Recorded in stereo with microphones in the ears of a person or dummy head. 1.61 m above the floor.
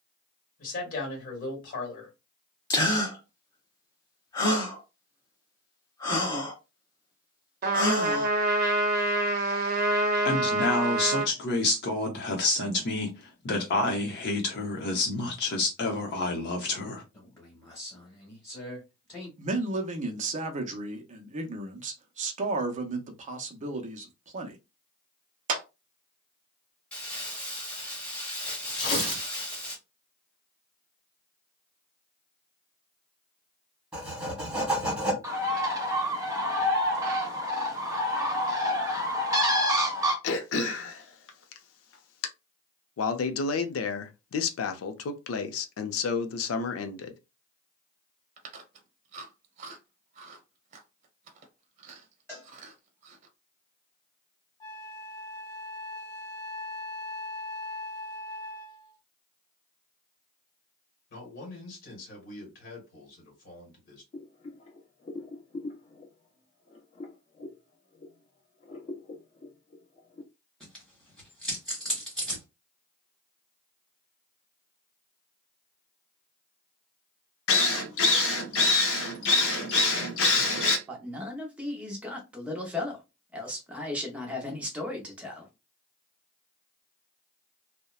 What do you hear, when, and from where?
0.6 s a man speaking: 50° left (ahead or behind), 1.5 m
2.7 s a gasp: 20° left (ahead or behind), 0.6 m
7.6 s a trumpet: 55° right (ahead or behind), 0.6 m
10.2 s a woman speaking: 60° left (ahead or behind), 0.9 m
17.1 s a man speaking: 20° left (ahead or behind), 1.1 m
19.4 s a man speaking: 40° right (ahead or behind), 0.5 m
25.5 s a clap: 45° right (ahead or behind), 0.5 m
26.9 s crumpling: 5° left (ahead or behind), 1.3 m
28.8 s tearing paper: 50° left (ahead or behind), 1.8 m
33.9 s writing: 10° right (ahead or behind), 1.1 m
35.2 s a bird: 15° right (ahead or behind), 0.8 m
40.2 s throat clearing: 75° left (ahead or behind), 0.6 m
43.0 s a man speaking: 85° left, 0.6 m
48.4 s chewing: 45° right (ahead or behind), 0.6 m
52.3 s a cowbell: 15° left (ahead or behind), 1.1 m
54.6 s a flute: 25° left (ahead or behind), 0.5 m
61.1 s a man speaking: 55° left (ahead or behind), 1.6 m
64.1 s boiling: 40° left (ahead or behind), 0.9 m
70.6 s tearing paper: centre (ahead or behind), 1.4 m
77.5 s a drill: 75° left (ahead or behind), 0.6 m
80.9 s a man speaking: 5° right (ahead or behind), 0.7 m